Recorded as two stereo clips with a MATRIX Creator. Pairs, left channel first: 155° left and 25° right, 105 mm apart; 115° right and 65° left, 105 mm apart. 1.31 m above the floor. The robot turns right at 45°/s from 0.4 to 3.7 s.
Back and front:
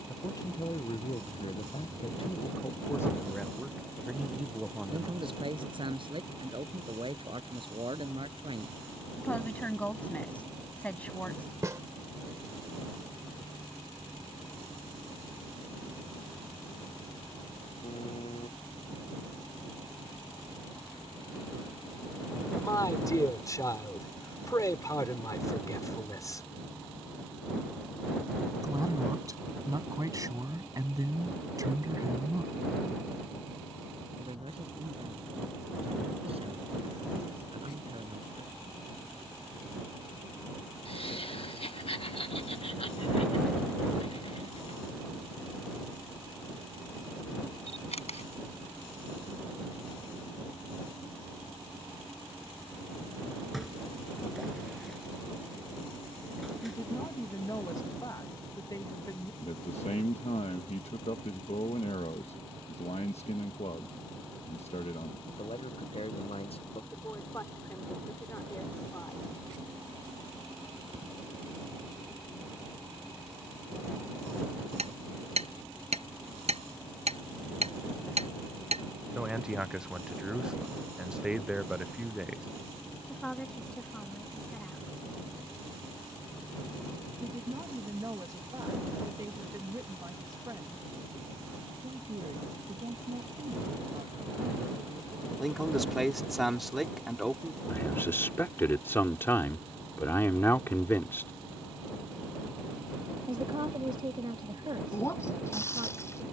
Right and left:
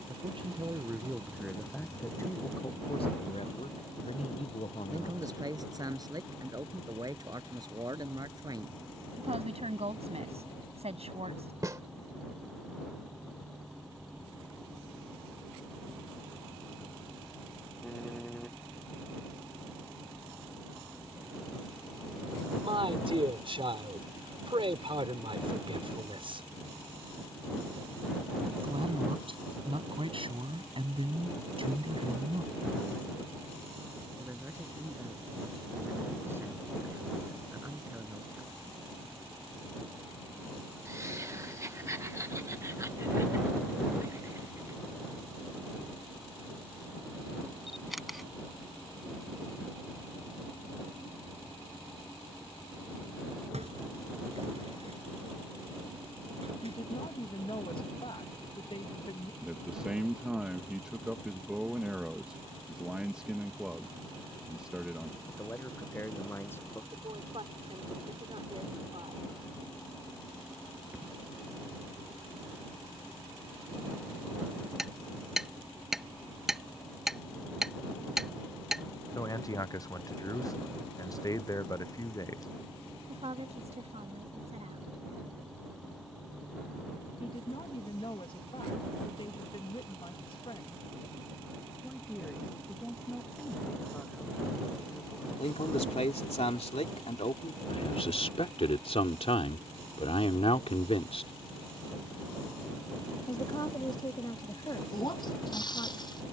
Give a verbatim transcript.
A fortune teller revealed to her the fact that two occult forces were at work, bringing evil upon them. Income displays at Sam Slick and opened the way to Artemis Ward and Mark Twain. Suppose we turn goldsmiths, said Schwartz. My dear child, pray pardon my forgetfulness. Gladden looked, not quite sure, and then turned her head and looked. The reverted invalid an untelling know as a fact that they had been... At the same time, he took up his bow and arrows, his lion skin and club, and started on it. The letter prepared the minds of both. The boy questioned him, but he did not dare to reply. So Antiochus went to Jerusalem, and stayed there but a few days. The father kissed her fondly and set out. He did not even know as a fact that they had been written by his friend. Why, dearie, began to know anything about them. Lincoln displaced Sam Slick and opened... I have suspected it some time, but I am now convinced. As the coffin was taken out to the hearse, what? I thought...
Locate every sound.
0.1 s a man speaking: 105° left; by 5.3 s 105° right
4.9 s a man speaking: 15° left
9.2 s a woman speaking: 80° left
11.6 s a snare drum: 25° left
17.8 s typing on a keyboard: 165° left
22.6 s a man speaking: 100° left
28.6 s a man speaking: 35° left
34.2 s a man speaking: straight ahead
40.9 s laughter: 130° left
47.7 s a camera shutter: 155° left
53.5 s dishes clattering: 65° left
56.6 s a woman speaking: 145° right
59.4 s a man speaking: 150° left
65.3 s a man speaking: straight behind
66.9 s a woman speaking: 95° left
70.9 s a thud: 5° right
74.8 s hammering: 20° right
79.2 s a man speaking: 100° right
83.1 s a woman speaking: 75° left
87.2 s a woman speaking: 80° right
91.8 s a woman speaking: 30° right
95.4 s a man speaking: 110° right
97.7 s a man speaking: 135° right
103.3 s a woman speaking: 65° right
104.9 s breaking glass: 145° right